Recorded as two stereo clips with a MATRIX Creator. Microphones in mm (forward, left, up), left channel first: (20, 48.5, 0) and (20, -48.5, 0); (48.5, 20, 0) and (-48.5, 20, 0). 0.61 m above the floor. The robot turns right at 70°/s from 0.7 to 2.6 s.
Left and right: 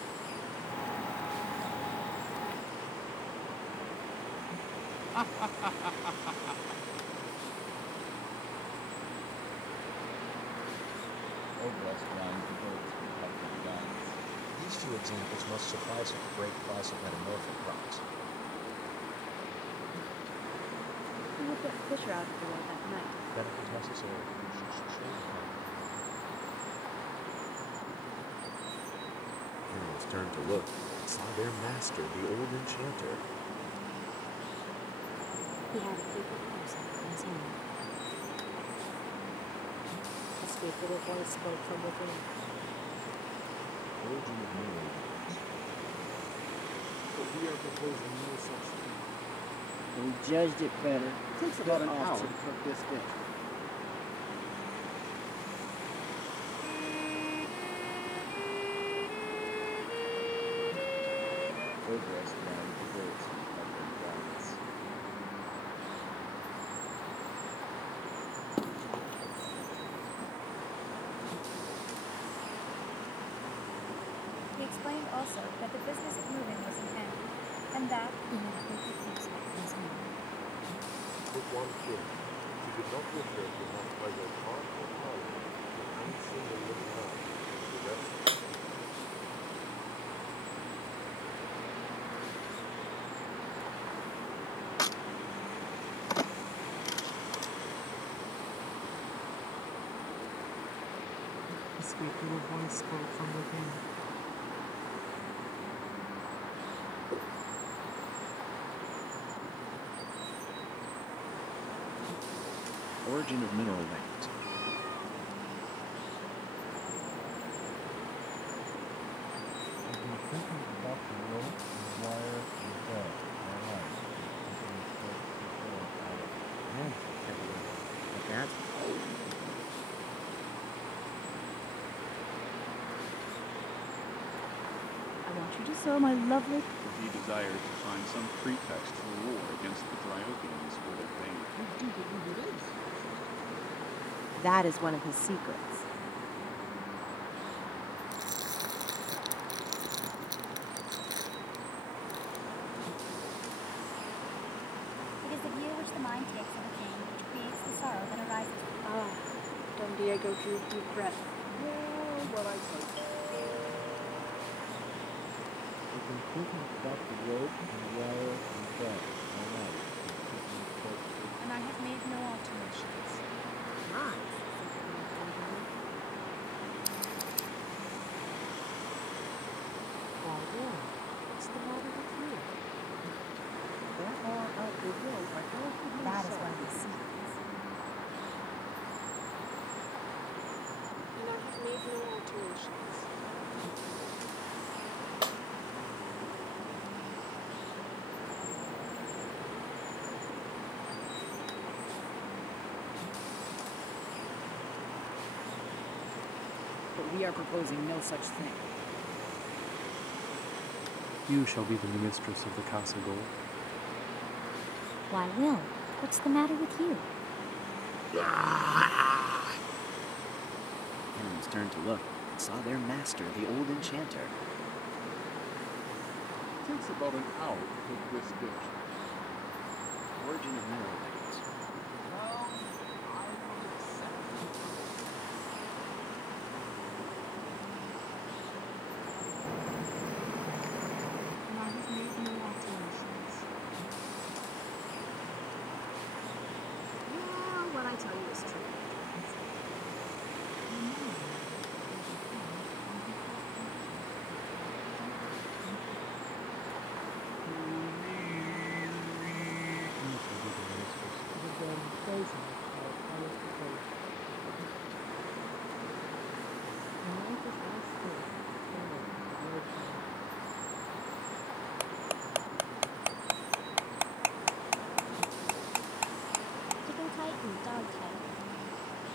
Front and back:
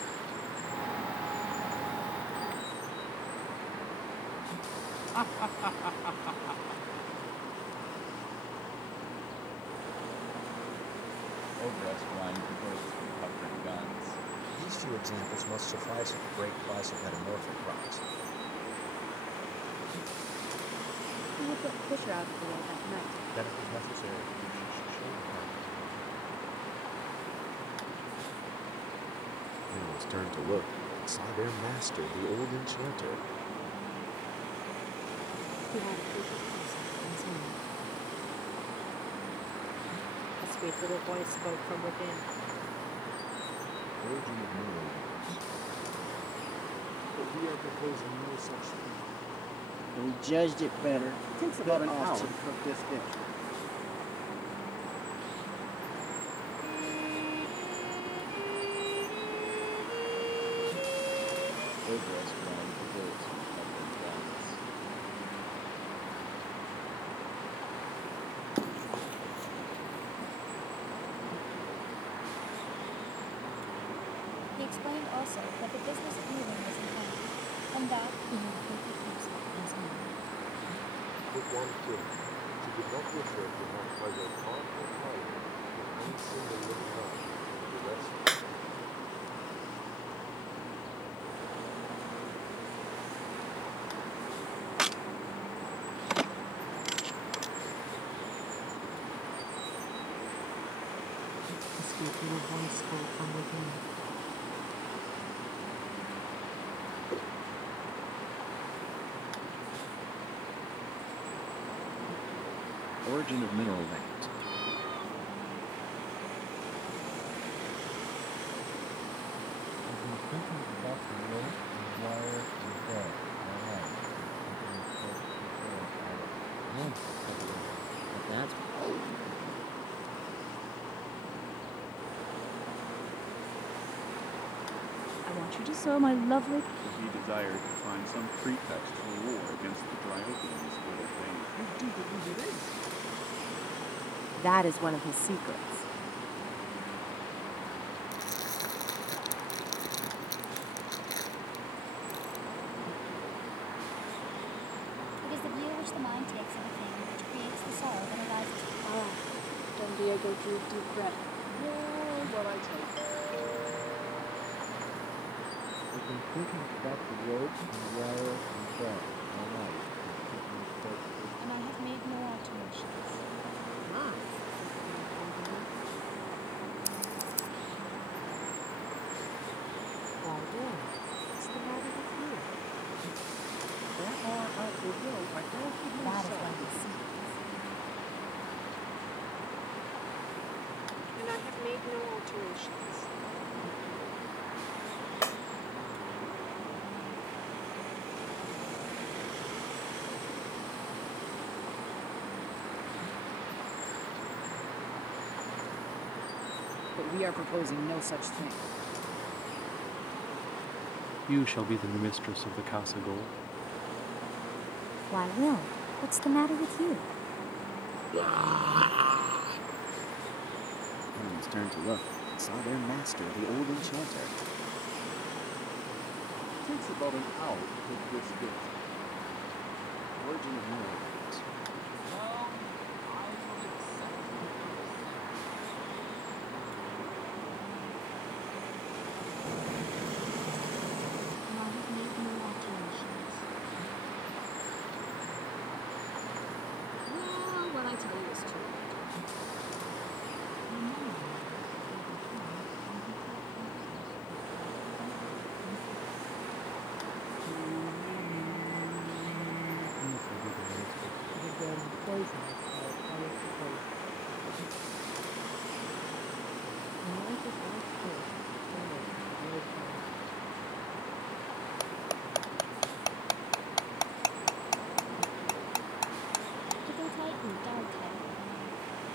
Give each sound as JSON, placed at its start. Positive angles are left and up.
{"t": 5.1, "sound": "laughter", "azimuth_deg": -5}
{"t": 11.6, "sound": "a man speaking", "azimuth_deg": -95}
{"t": 14.6, "sound": "a man speaking", "azimuth_deg": -130}
{"t": 21.4, "sound": "a woman speaking", "azimuth_deg": -145}
{"t": 23.3, "sound": "a man speaking", "azimuth_deg": -65}
{"t": 29.6, "sound": "a man speaking", "azimuth_deg": 145}
{"t": 35.7, "sound": "a woman speaking", "azimuth_deg": 0}
{"t": 40.4, "sound": "a woman speaking", "azimuth_deg": 105}
{"t": 44.0, "sound": "a man speaking", "azimuth_deg": 140}
{"t": 47.2, "sound": "a man speaking", "azimuth_deg": -145}
{"t": 50.0, "sound": "a man speaking", "azimuth_deg": -90}
{"t": 51.3, "sound": "a man speaking", "azimuth_deg": 130}
{"t": 56.6, "sound": "a violin", "azimuth_deg": 165}
{"t": 61.9, "sound": "a man speaking", "azimuth_deg": -150}
{"t": 68.6, "sound": "running footsteps", "azimuth_deg": 180}
{"t": 74.6, "sound": "a woman speaking", "azimuth_deg": 155}
{"t": 78.3, "sound": "a woman speaking", "azimuth_deg": 140}
{"t": 81.3, "sound": "a man speaking", "azimuth_deg": 150}
{"t": 88.3, "sound": "breaking glass", "azimuth_deg": -95}
{"t": 94.8, "sound": "a crack", "azimuth_deg": 100}
{"t": 101.8, "sound": "a woman speaking", "azimuth_deg": 150}
{"t": 107.1, "sound": "a whoosh", "azimuth_deg": -50}
{"t": 113.0, "sound": "a man speaking", "azimuth_deg": -145}
{"t": 114.4, "sound": "a cat meowing", "azimuth_deg": -145}
{"t": 119.9, "sound": "a man speaking", "azimuth_deg": 155}
{"t": 126.7, "sound": "a man speaking", "azimuth_deg": 155}
{"t": 128.7, "sound": "tape being pulled", "azimuth_deg": -100}
{"t": 135.3, "sound": "a woman speaking", "azimuth_deg": 70}
{"t": 136.8, "sound": "a man speaking", "azimuth_deg": 165}
{"t": 141.5, "sound": "a man speaking", "azimuth_deg": -90}
{"t": 144.4, "sound": "a woman speaking", "azimuth_deg": 35}
{"t": 148.1, "sound": "crumpling", "azimuth_deg": -45}
{"t": 155.2, "sound": "a woman speaking", "azimuth_deg": 160}
{"t": 158.8, "sound": "a woman speaking", "azimuth_deg": 15}
{"t": 161.5, "sound": "a woman speaking", "azimuth_deg": 145}
{"t": 163.0, "sound": "a doorbell", "azimuth_deg": -100}
{"t": 165.9, "sound": "a man speaking", "azimuth_deg": -125}
{"t": 171.4, "sound": "a woman speaking", "azimuth_deg": 180}
{"t": 173.8, "sound": "a woman speaking", "azimuth_deg": 155}
{"t": 176.8, "sound": "scissors", "azimuth_deg": -60}
{"t": 180.2, "sound": "a woman speaking", "azimuth_deg": -55}
{"t": 183.9, "sound": "a man speaking", "azimuth_deg": -85}
{"t": 186.0, "sound": "a woman speaking", "azimuth_deg": -30}
{"t": 191.2, "sound": "a woman speaking", "azimuth_deg": -100}
{"t": 195.2, "sound": "breaking glass", "azimuth_deg": -60}
{"t": 207.0, "sound": "a man speaking", "azimuth_deg": 135}
{"t": 211.3, "sound": "a man speaking", "azimuth_deg": -65}
{"t": 215.1, "sound": "a woman speaking", "azimuth_deg": -25}
{"t": 218.1, "sound": "a scream", "azimuth_deg": 180}
{"t": 221.1, "sound": "a man speaking", "azimuth_deg": -5}
{"t": 226.5, "sound": "a man speaking", "azimuth_deg": -15}
{"t": 230.2, "sound": "a man speaking", "azimuth_deg": 20}
{"t": 232.1, "sound": "a woman speaking", "azimuth_deg": 140}
{"t": 239.4, "sound": "boiling", "azimuth_deg": -165}
{"t": 241.5, "sound": "a woman speaking", "azimuth_deg": -150}
{"t": 247.1, "sound": "a woman speaking", "azimuth_deg": -150}
{"t": 250.7, "sound": "a woman speaking", "azimuth_deg": -150}
{"t": 257.5, "sound": "singing", "azimuth_deg": -170}
{"t": 260.0, "sound": "a man speaking", "azimuth_deg": -125}
{"t": 261.4, "sound": "a woman speaking", "azimuth_deg": -110}
{"t": 267.0, "sound": "a woman speaking", "azimuth_deg": -80}
{"t": 271.8, "sound": "cutlery clinking", "azimuth_deg": -30}
{"t": 276.9, "sound": "a woman speaking", "azimuth_deg": 175}